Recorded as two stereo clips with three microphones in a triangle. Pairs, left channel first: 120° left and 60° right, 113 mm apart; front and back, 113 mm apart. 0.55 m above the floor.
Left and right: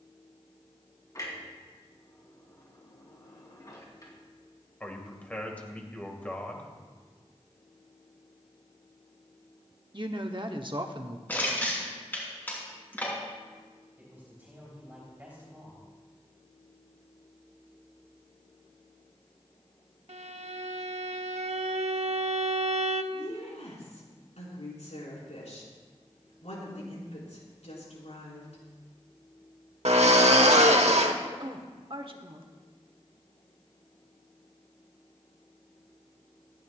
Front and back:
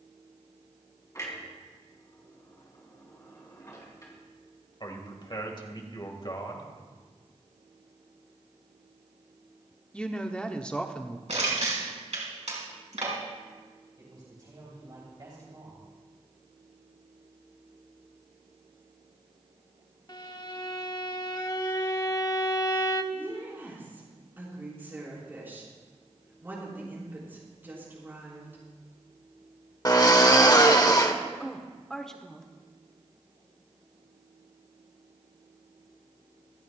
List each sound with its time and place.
1.1 s a clunk: 60° left, 3.5 m
4.8 s a man speaking: 45° left, 2 m
9.9 s a woman speaking: 75° right, 1.0 m
11.3 s crushing: 165° right, 4 m
14.0 s a man speaking: 130° right, 3 m
20.1 s a violin: 50° right, 0.8 m
23.1 s a woman speaking: 110° left, 5.5 m
29.9 s a drill: 55° right, 1.1 m
31.2 s a woman speaking: 85° right, 1.1 m